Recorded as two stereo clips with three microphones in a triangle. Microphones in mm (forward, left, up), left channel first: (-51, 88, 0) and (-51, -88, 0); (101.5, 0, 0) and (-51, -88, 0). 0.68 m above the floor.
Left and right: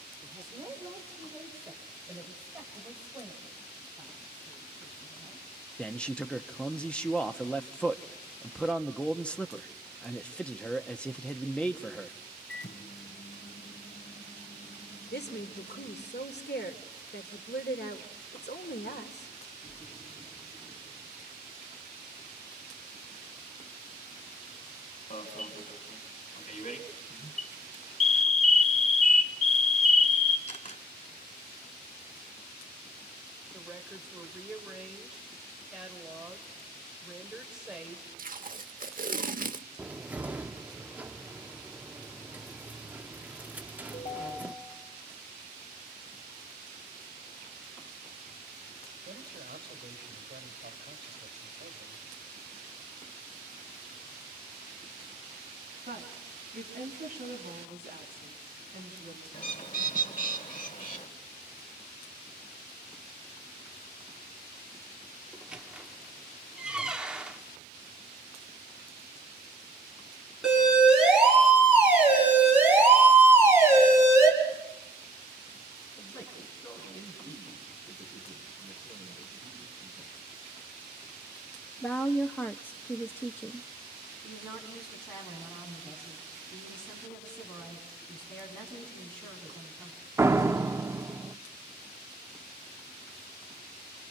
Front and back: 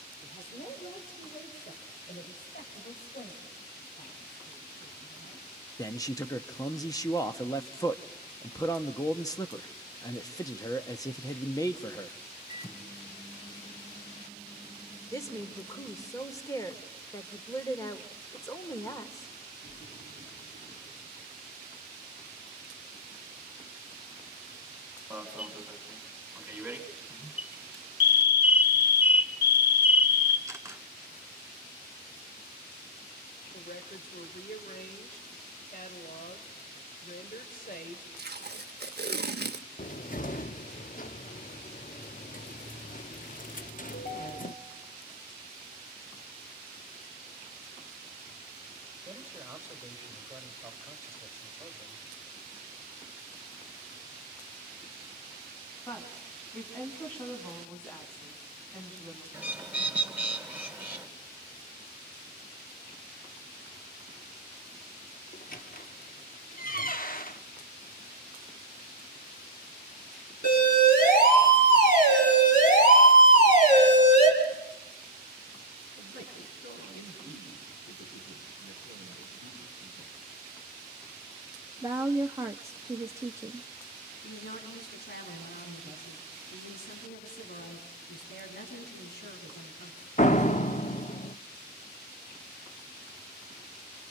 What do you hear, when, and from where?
0.2 s a woman speaking: 20° right, 2.5 m; by 5.5 s 5° right, 5 m
5.8 s a man speaking: 20° left, 0.7 m
12.5 s a microwave: 80° left, 1.8 m
15.1 s a woman speaking: 100° left, 1.7 m
19.6 s a splash: 15° left, 3.5 m
25.1 s an alarm: 125° left, 3 m
30.5 s a camera shutter: 140° left, 1.3 m
33.5 s a woman speaking: 5° right, 2.5 m
38.2 s tape being pulled: 130° right, 0.7 m
39.8 s a cupboard door: 10° right, 0.6 m
43.9 s a ringtone: 40° left, 5.5 m
49.0 s a man speaking: 75° right, 4 m
55.9 s a woman speaking: 55° right, 5 m
59.3 s a bird: 130° left, 2 m
65.3 s a squeak: 5° right, 0.7 m
70.4 s a siren: 5° right, 7 m; by 74.3 s 20° right, 5.5 m
76.0 s a man speaking: 15° left, 8 m
81.8 s a woman speaking: 155° left, 0.7 m
84.2 s a woman speaking: 5° left, 7 m
90.2 s a door slam: 15° right, 0.6 m